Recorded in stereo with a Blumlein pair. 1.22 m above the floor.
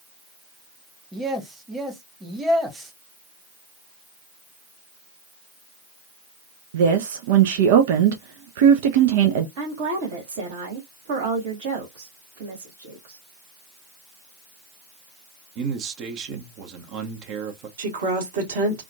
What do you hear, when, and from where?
1.1 s a man speaking: 10° right, 1.2 m
6.7 s a woman speaking: 50° right, 0.6 m
9.6 s a woman speaking: 50° right, 1.3 m
15.6 s a man speaking: 40° right, 0.9 m
17.8 s a woman speaking: 55° right, 1.7 m